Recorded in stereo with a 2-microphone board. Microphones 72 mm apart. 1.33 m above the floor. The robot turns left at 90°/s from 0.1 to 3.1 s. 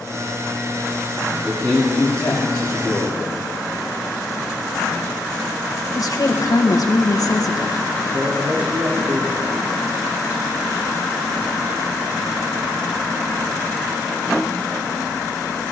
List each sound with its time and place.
1.4 s a man speaking: 175° right, 3 m; by 3.2 s 35° left, 3 m
6.0 s a woman speaking: 55° left (ahead or behind), 1.5 m
8.0 s a man speaking: 50° right (ahead or behind), 3 m